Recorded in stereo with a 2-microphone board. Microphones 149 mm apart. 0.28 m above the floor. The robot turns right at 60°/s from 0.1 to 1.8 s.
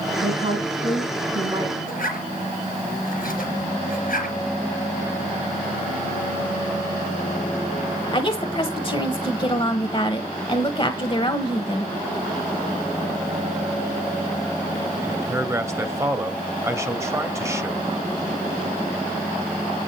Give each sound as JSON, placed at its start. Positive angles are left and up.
{"t": 0.2, "sound": "a woman speaking", "azimuth_deg": -125, "distance_m": 2.5}
{"t": 1.9, "sound": "a zipper", "side_deg": 80, "distance_m": 3.5}
{"t": 8.1, "sound": "a woman speaking", "side_deg": 35, "distance_m": 1.0}
{"t": 15.0, "sound": "a man speaking", "side_deg": -20, "distance_m": 1.1}